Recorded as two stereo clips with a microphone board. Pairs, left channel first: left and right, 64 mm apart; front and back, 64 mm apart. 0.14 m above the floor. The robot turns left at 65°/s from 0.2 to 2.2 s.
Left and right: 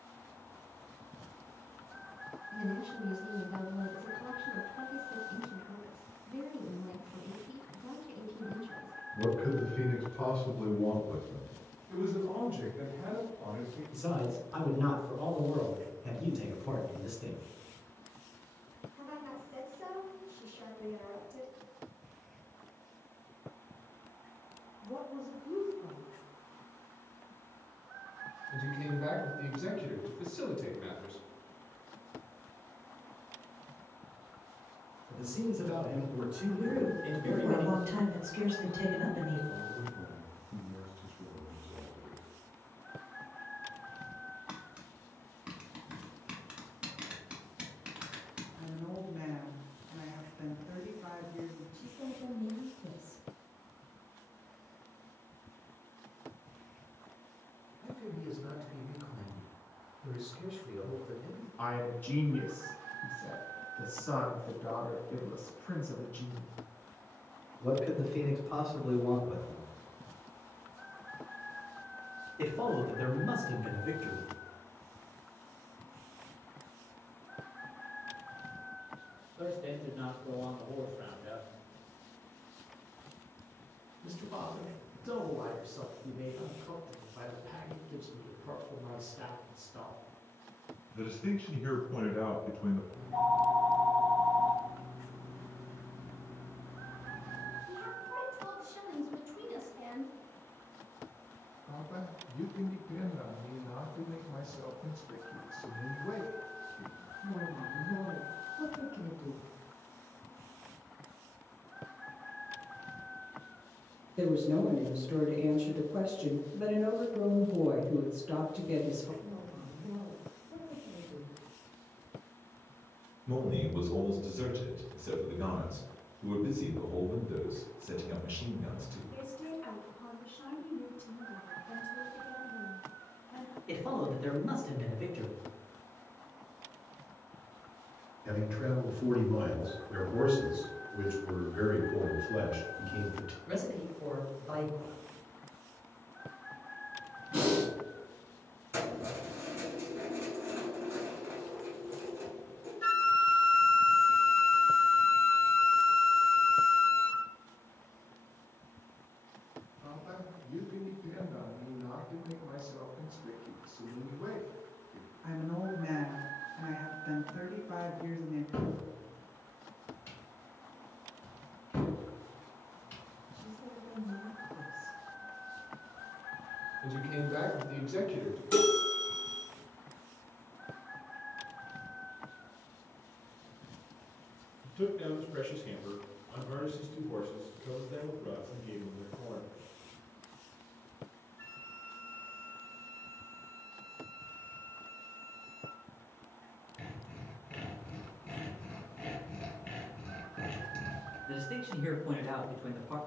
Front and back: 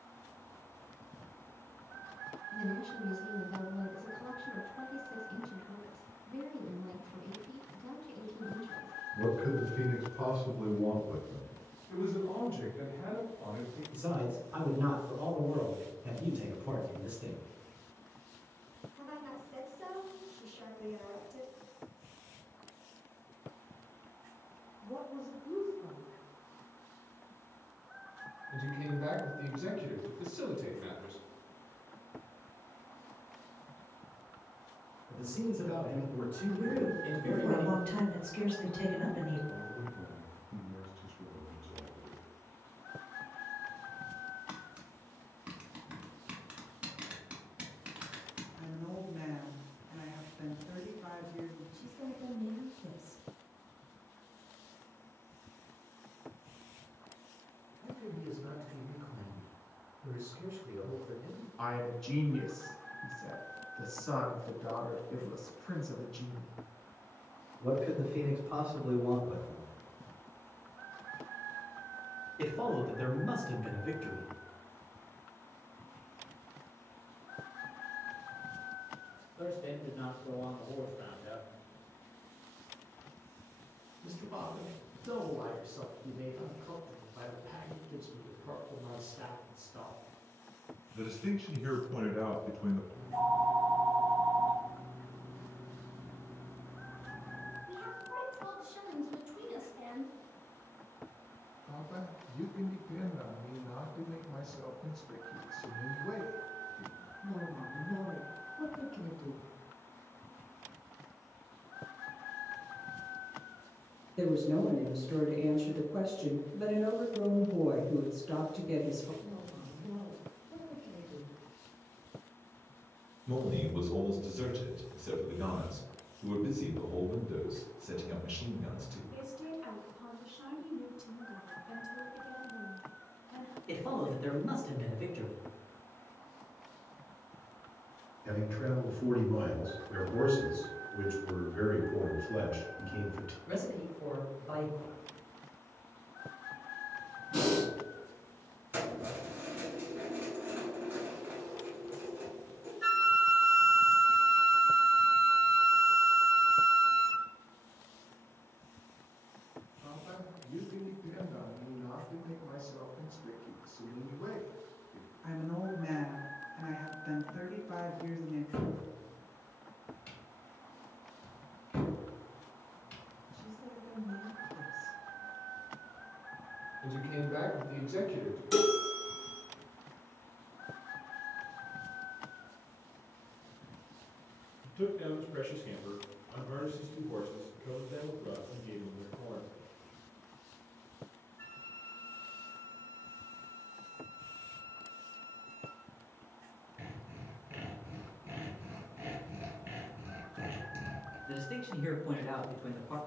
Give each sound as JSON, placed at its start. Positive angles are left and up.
{"t": 2.5, "sound": "a woman speaking", "azimuth_deg": -50, "distance_m": 1.0}
{"t": 9.1, "sound": "a man speaking", "azimuth_deg": 130, "distance_m": 1.3}
{"t": 11.9, "sound": "a man speaking", "azimuth_deg": -40, "distance_m": 1.6}
{"t": 13.9, "sound": "a man speaking", "azimuth_deg": -160, "distance_m": 1.2}
{"t": 19.0, "sound": "a woman speaking", "azimuth_deg": -90, "distance_m": 1.5}
{"t": 24.8, "sound": "a woman speaking", "azimuth_deg": -60, "distance_m": 1.7}
{"t": 28.5, "sound": "a man speaking", "azimuth_deg": 135, "distance_m": 1.5}
{"t": 35.1, "sound": "a man speaking", "azimuth_deg": -30, "distance_m": 1.7}
{"t": 36.6, "sound": "a woman speaking", "azimuth_deg": -60, "distance_m": 2.0}
{"t": 39.5, "sound": "a man speaking", "azimuth_deg": -95, "distance_m": 1.5}
{"t": 44.5, "sound": "tapping", "azimuth_deg": -135, "distance_m": 0.8}
{"t": 48.6, "sound": "a woman speaking", "azimuth_deg": -85, "distance_m": 1.2}
{"t": 51.7, "sound": "a woman speaking", "azimuth_deg": 110, "distance_m": 1.0}
{"t": 57.8, "sound": "a man speaking", "azimuth_deg": -160, "distance_m": 1.3}
{"t": 61.6, "sound": "a man speaking", "azimuth_deg": 75, "distance_m": 1.1}
{"t": 67.6, "sound": "a man speaking", "azimuth_deg": -170, "distance_m": 1.1}
{"t": 72.4, "sound": "a man speaking", "azimuth_deg": -70, "distance_m": 2.0}
{"t": 79.4, "sound": "a man speaking", "azimuth_deg": -35, "distance_m": 1.6}
{"t": 84.0, "sound": "a man speaking", "azimuth_deg": -130, "distance_m": 1.5}
{"t": 90.9, "sound": "a man speaking", "azimuth_deg": 95, "distance_m": 1.0}
{"t": 93.0, "sound": "a phone ringing", "azimuth_deg": -20, "distance_m": 1.5}
{"t": 97.7, "sound": "a woman speaking", "azimuth_deg": -105, "distance_m": 2.0}
{"t": 101.7, "sound": "a man speaking", "azimuth_deg": 40, "distance_m": 1.1}
{"t": 107.2, "sound": "a woman speaking", "azimuth_deg": -75, "distance_m": 1.5}
{"t": 114.2, "sound": "a woman speaking", "azimuth_deg": -85, "distance_m": 1.2}
{"t": 119.2, "sound": "a woman speaking", "azimuth_deg": -85, "distance_m": 2.0}
{"t": 123.3, "sound": "a man speaking", "azimuth_deg": -105, "distance_m": 1.5}
{"t": 129.1, "sound": "a woman speaking", "azimuth_deg": 115, "distance_m": 1.4}
{"t": 133.7, "sound": "a man speaking", "azimuth_deg": -35, "distance_m": 1.7}
{"t": 138.2, "sound": "a man speaking", "azimuth_deg": -40, "distance_m": 1.6}
{"t": 143.5, "sound": "a man speaking", "azimuth_deg": -10, "distance_m": 1.4}
{"t": 147.3, "sound": "breathing", "azimuth_deg": -70, "distance_m": 1.4}
{"t": 148.7, "sound": "keys jangling", "azimuth_deg": -125, "distance_m": 1.4}
{"t": 152.8, "sound": "a flute", "azimuth_deg": 85, "distance_m": 1.0}
{"t": 159.8, "sound": "a man speaking", "azimuth_deg": -40, "distance_m": 1.4}
{"t": 165.2, "sound": "a woman speaking", "azimuth_deg": -80, "distance_m": 1.2}
{"t": 168.5, "sound": "a cupboard door", "azimuth_deg": 50, "distance_m": 1.0}
{"t": 173.3, "sound": "a woman speaking", "azimuth_deg": -95, "distance_m": 1.2}
{"t": 176.8, "sound": "a man speaking", "azimuth_deg": 5, "distance_m": 1.4}
{"t": 178.5, "sound": "a bell", "azimuth_deg": 80, "distance_m": 1.2}
{"t": 184.6, "sound": "a man speaking", "azimuth_deg": 35, "distance_m": 1.6}
{"t": 191.4, "sound": "a flute", "azimuth_deg": 35, "distance_m": 0.9}
{"t": 196.8, "sound": "sawing", "azimuth_deg": 150, "distance_m": 1.3}
{"t": 201.3, "sound": "a man speaking", "azimuth_deg": -45, "distance_m": 1.1}